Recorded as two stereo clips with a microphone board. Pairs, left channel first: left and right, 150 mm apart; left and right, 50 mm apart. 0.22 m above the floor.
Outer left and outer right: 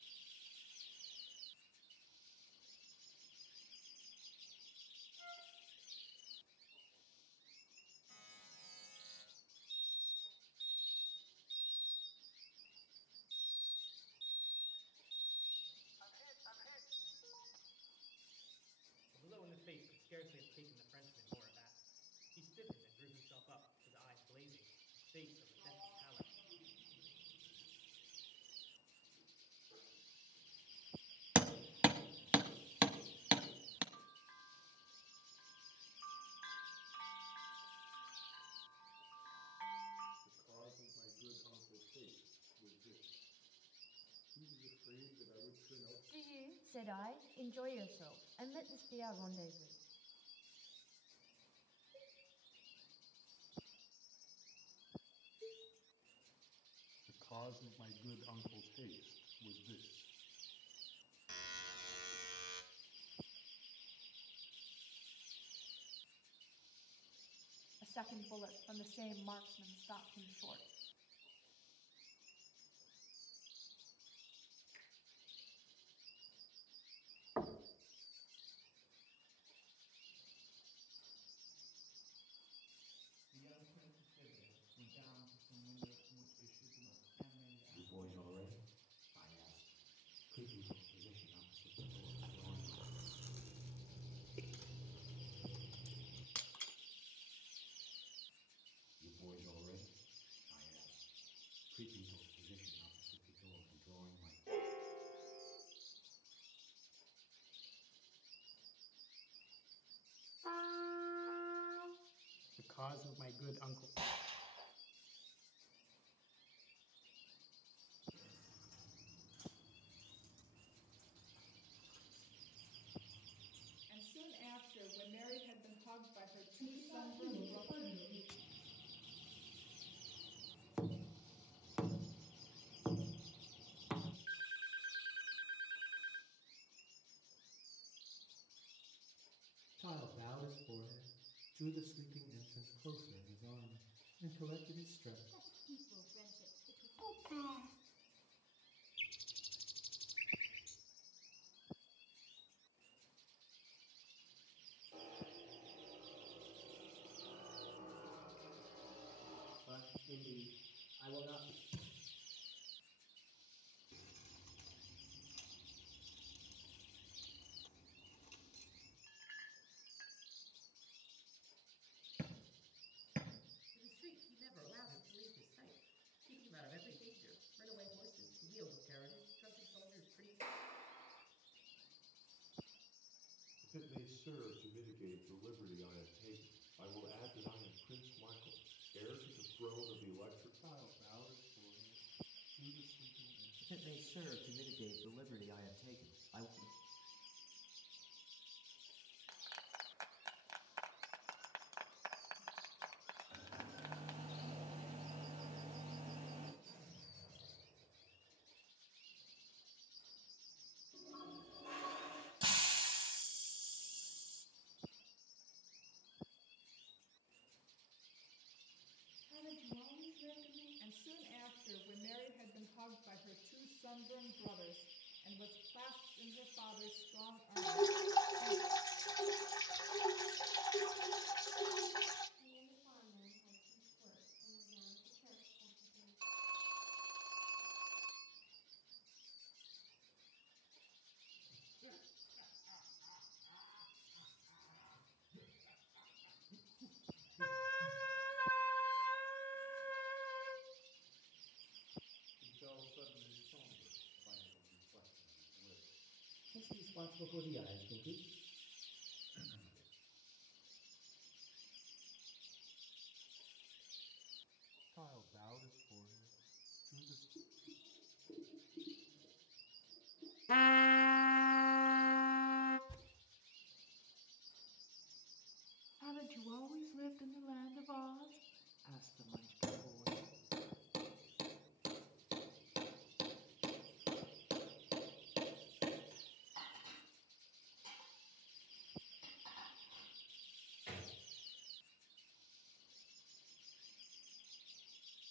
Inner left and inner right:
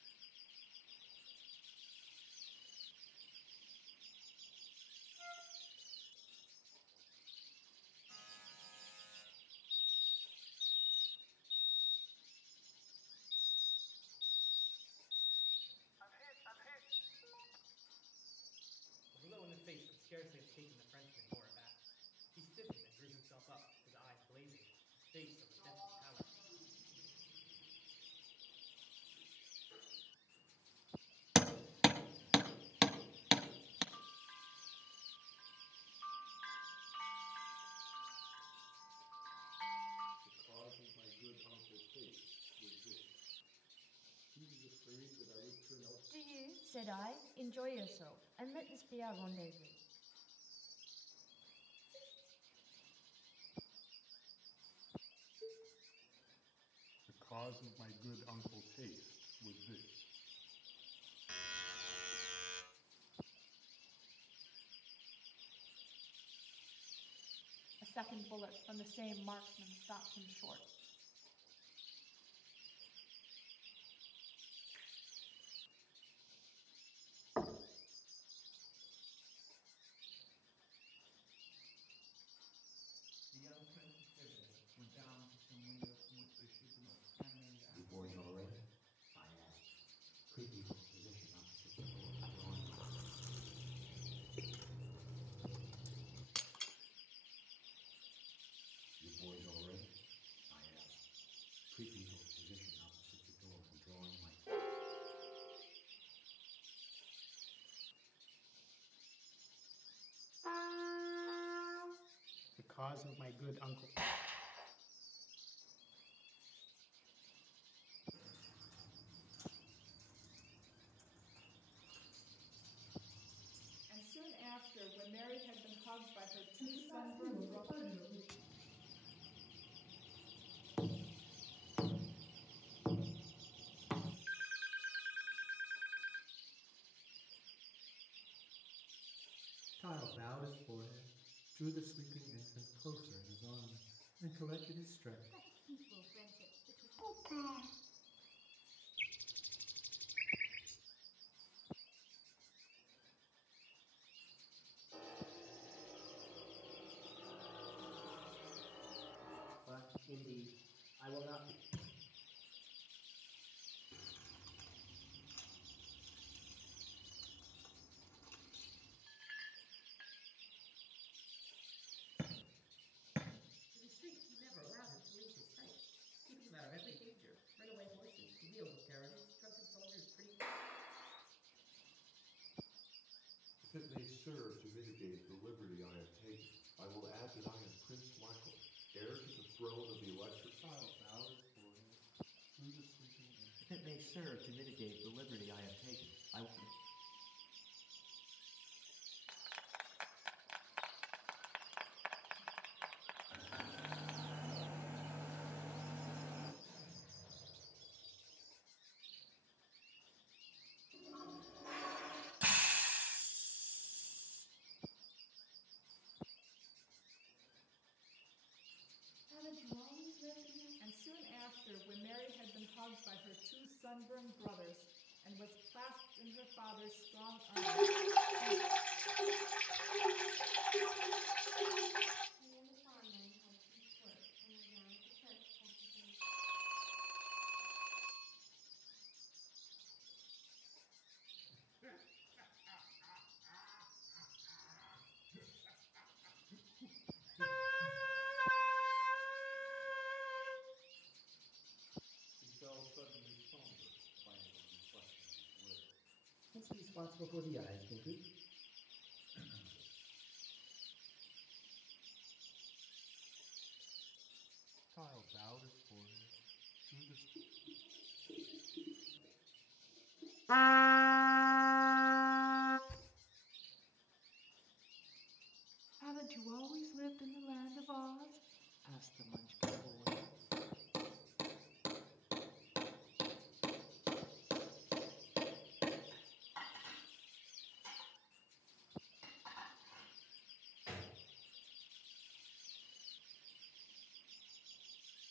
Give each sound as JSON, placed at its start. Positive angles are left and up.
{"t": 5.2, "sound": "a flute", "side_deg": -50, "distance_m": 7.5}
{"t": 8.1, "sound": "a buzzer", "side_deg": -55, "distance_m": 8.0}
{"t": 9.7, "sound": "a fire alarm", "side_deg": -40, "distance_m": 4.0}
{"t": 16.0, "sound": "a man speaking", "side_deg": 30, "distance_m": 1.1}
{"t": 19.1, "sound": "a man speaking", "side_deg": -10, "distance_m": 4.0}
{"t": 25.6, "sound": "a sliding door", "side_deg": -40, "distance_m": 1.5}
{"t": 31.4, "sound": "hammering", "side_deg": -10, "distance_m": 0.9}
{"t": 33.9, "sound": "a bell", "side_deg": -20, "distance_m": 7.0}
{"t": 40.2, "sound": "a man speaking", "side_deg": -55, "distance_m": 7.5}
{"t": 46.1, "sound": "a woman speaking", "side_deg": -10, "distance_m": 1.0}
{"t": 51.9, "sound": "a cowbell", "side_deg": -20, "distance_m": 6.0}
{"t": 55.4, "sound": "a cowbell", "side_deg": -20, "distance_m": 3.0}
{"t": 57.1, "sound": "a man speaking", "side_deg": 25, "distance_m": 1.0}
{"t": 61.3, "sound": "a buzzer", "side_deg": -30, "distance_m": 1.2}
{"t": 67.8, "sound": "a woman speaking", "side_deg": 20, "distance_m": 1.2}
{"t": 74.7, "sound": "a finger snap", "side_deg": -75, "distance_m": 4.5}
{"t": 77.4, "sound": "knocking", "side_deg": -10, "distance_m": 1.0}
{"t": 83.3, "sound": "a woman speaking", "side_deg": -50, "distance_m": 4.0}
{"t": 87.7, "sound": "a man speaking", "side_deg": -45, "distance_m": 5.0}
{"t": 91.8, "sound": "chewing", "side_deg": -45, "distance_m": 2.0}
{"t": 96.3, "sound": "breaking glass", "side_deg": 10, "distance_m": 1.1}
{"t": 99.0, "sound": "a man speaking", "side_deg": -65, "distance_m": 3.5}
{"t": 104.5, "sound": "a piano", "side_deg": -70, "distance_m": 3.0}
{"t": 110.4, "sound": "a trumpet", "side_deg": -30, "distance_m": 7.5}
{"t": 112.6, "sound": "a man speaking", "side_deg": 10, "distance_m": 1.5}
{"t": 114.0, "sound": "a gunshot", "side_deg": -40, "distance_m": 0.9}
{"t": 118.1, "sound": "keys jangling", "side_deg": -75, "distance_m": 8.5}
{"t": 123.9, "sound": "a woman speaking", "side_deg": -65, "distance_m": 5.0}
{"t": 126.6, "sound": "a woman speaking", "side_deg": -60, "distance_m": 9.5}
{"t": 128.3, "sound": "tapping", "side_deg": -5, "distance_m": 0.7}
{"t": 134.3, "sound": "a phone ringing", "side_deg": -30, "distance_m": 0.6}
{"t": 139.8, "sound": "a man speaking", "side_deg": -55, "distance_m": 3.0}
{"t": 145.3, "sound": "a woman speaking", "side_deg": -35, "distance_m": 3.0}
{"t": 147.0, "sound": "a child speaking", "side_deg": -10, "distance_m": 1.6}
{"t": 149.0, "sound": "a bird", "side_deg": 40, "distance_m": 0.8}
{"t": 154.9, "sound": "a zipper", "side_deg": -55, "distance_m": 3.0}
{"t": 159.7, "sound": "a man speaking", "side_deg": -75, "distance_m": 7.5}
{"t": 161.5, "sound": "a crack", "side_deg": -50, "distance_m": 4.5}
{"t": 163.9, "sound": "keys jangling", "side_deg": 50, "distance_m": 1.6}
{"t": 169.1, "sound": "a clink", "side_deg": -15, "distance_m": 1.1}
{"t": 172.2, "sound": "hammering", "side_deg": -60, "distance_m": 2.0}
{"t": 173.8, "sound": "a woman speaking", "side_deg": -5, "distance_m": 4.0}
{"t": 180.4, "sound": "a clap", "side_deg": -50, "distance_m": 3.5}
{"t": 183.6, "sound": "a man speaking", "side_deg": -60, "distance_m": 6.0}
{"t": 190.6, "sound": "a man speaking", "side_deg": -65, "distance_m": 6.0}
{"t": 193.6, "sound": "a man speaking", "side_deg": -35, "distance_m": 1.9}
{"t": 196.6, "sound": "a guitar", "side_deg": -60, "distance_m": 6.5}
{"t": 199.3, "sound": "a clap", "side_deg": -20, "distance_m": 0.9}
{"t": 203.3, "sound": "a hair dryer", "side_deg": -50, "distance_m": 3.5}
{"t": 206.6, "sound": "an explosion", "side_deg": -60, "distance_m": 6.5}
{"t": 210.9, "sound": "a toilet flushing", "side_deg": -45, "distance_m": 8.5}
{"t": 212.4, "sound": "a hiss", "side_deg": -35, "distance_m": 1.0}
{"t": 219.3, "sound": "a woman speaking", "side_deg": -70, "distance_m": 4.0}
{"t": 220.8, "sound": "a woman speaking", "side_deg": -65, "distance_m": 3.0}
{"t": 227.6, "sound": "dripping", "side_deg": 25, "distance_m": 0.5}
{"t": 232.4, "sound": "a woman speaking", "side_deg": -55, "distance_m": 6.5}
{"t": 236.2, "sound": "a phone ringing", "side_deg": -25, "distance_m": 0.7}
{"t": 241.5, "sound": "laughter", "side_deg": -45, "distance_m": 4.0}
{"t": 247.4, "sound": "a flute", "side_deg": 15, "distance_m": 0.7}
{"t": 252.4, "sound": "a man speaking", "side_deg": -80, "distance_m": 6.5}
{"t": 256.5, "sound": "a man speaking", "side_deg": -55, "distance_m": 4.0}
{"t": 259.3, "sound": "throat clearing", "side_deg": 0, "distance_m": 3.0}
{"t": 264.9, "sound": "a man speaking", "side_deg": -25, "distance_m": 1.0}
{"t": 267.4, "sound": "boiling", "side_deg": -10, "distance_m": 4.5}
{"t": 270.5, "sound": "a trumpet", "side_deg": 80, "distance_m": 0.5}
{"t": 272.9, "sound": "tearing paper", "side_deg": 30, "distance_m": 1.5}
{"t": 276.0, "sound": "a woman speaking", "side_deg": 15, "distance_m": 2.0}
{"t": 279.6, "sound": "hammering", "side_deg": -60, "distance_m": 4.0}
{"t": 286.1, "sound": "dishes clattering", "side_deg": -65, "distance_m": 6.0}
{"t": 290.9, "sound": "a gunshot", "side_deg": -90, "distance_m": 7.0}